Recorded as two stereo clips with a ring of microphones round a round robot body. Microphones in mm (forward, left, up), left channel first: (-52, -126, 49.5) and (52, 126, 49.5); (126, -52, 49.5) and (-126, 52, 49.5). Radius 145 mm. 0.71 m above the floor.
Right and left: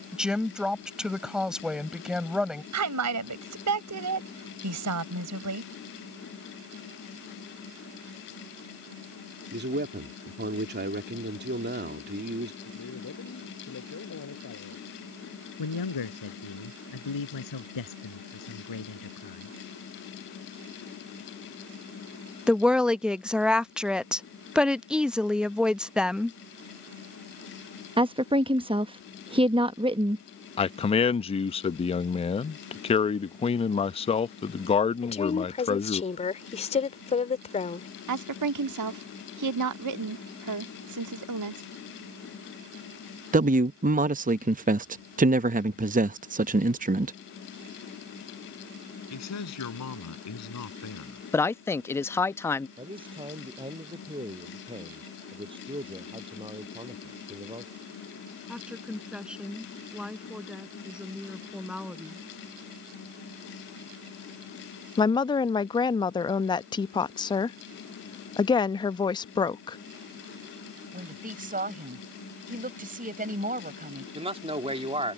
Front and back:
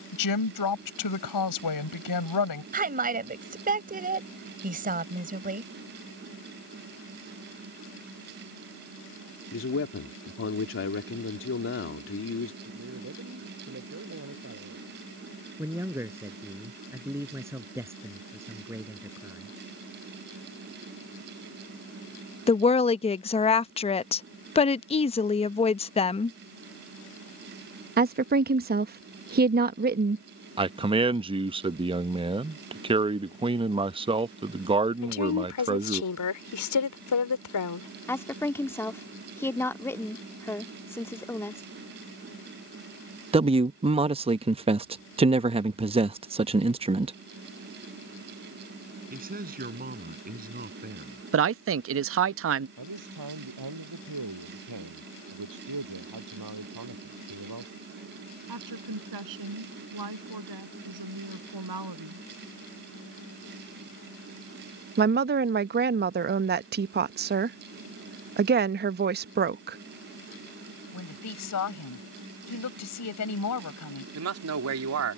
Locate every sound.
0.1 s a woman speaking: 20° right
2.7 s a woman speaking: 95° left
9.5 s a man speaking: 15° left
12.6 s a man speaking: 155° right
15.6 s a man speaking: 120° right
22.5 s a woman speaking: 15° right
28.0 s a woman speaking: 130° left
30.6 s a man speaking: 155° right
35.0 s a woman speaking: 45° right
38.1 s a woman speaking: 60° left
43.3 s a man speaking: 105° left
49.1 s a man speaking: 145° right
51.3 s a man speaking: 170° left
52.8 s a man speaking: 140° left
58.5 s a woman speaking: 155° left
65.0 s a woman speaking: straight behind
70.9 s a woman speaking: 5° left
74.2 s a man speaking: 135° left